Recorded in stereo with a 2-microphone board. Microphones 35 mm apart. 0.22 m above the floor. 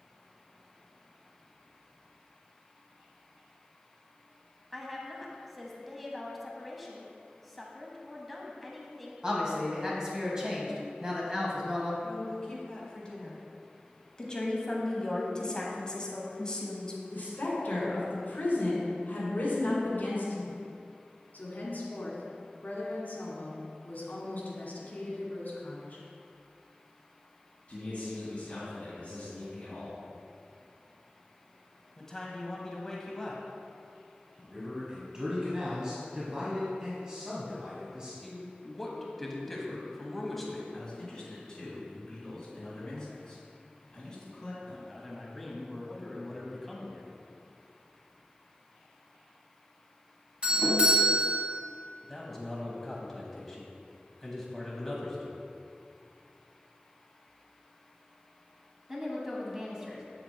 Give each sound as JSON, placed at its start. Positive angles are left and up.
{"t": 4.7, "sound": "a woman speaking", "side_deg": 0, "distance_m": 1.1}
{"t": 9.2, "sound": "a man speaking", "side_deg": -20, "distance_m": 1.4}
{"t": 12.0, "sound": "a woman speaking", "side_deg": 25, "distance_m": 1.6}
{"t": 14.2, "sound": "a woman speaking", "side_deg": 25, "distance_m": 1.1}
{"t": 17.1, "sound": "a woman speaking", "side_deg": 55, "distance_m": 2.0}
{"t": 21.3, "sound": "a woman speaking", "side_deg": 55, "distance_m": 1.7}
{"t": 27.7, "sound": "a man speaking", "side_deg": 40, "distance_m": 1.9}
{"t": 32.0, "sound": "a man speaking", "side_deg": 20, "distance_m": 0.9}
{"t": 34.4, "sound": "a man speaking", "side_deg": -20, "distance_m": 1.4}
{"t": 38.2, "sound": "a man speaking", "side_deg": 5, "distance_m": 1.1}
{"t": 40.7, "sound": "a man speaking", "side_deg": 20, "distance_m": 2.5}
{"t": 44.9, "sound": "a man speaking", "side_deg": 5, "distance_m": 1.1}
{"t": 50.4, "sound": "a doorbell", "side_deg": -30, "distance_m": 2.0}
{"t": 52.0, "sound": "a man speaking", "side_deg": 5, "distance_m": 1.0}
{"t": 58.9, "sound": "a woman speaking", "side_deg": -15, "distance_m": 1.3}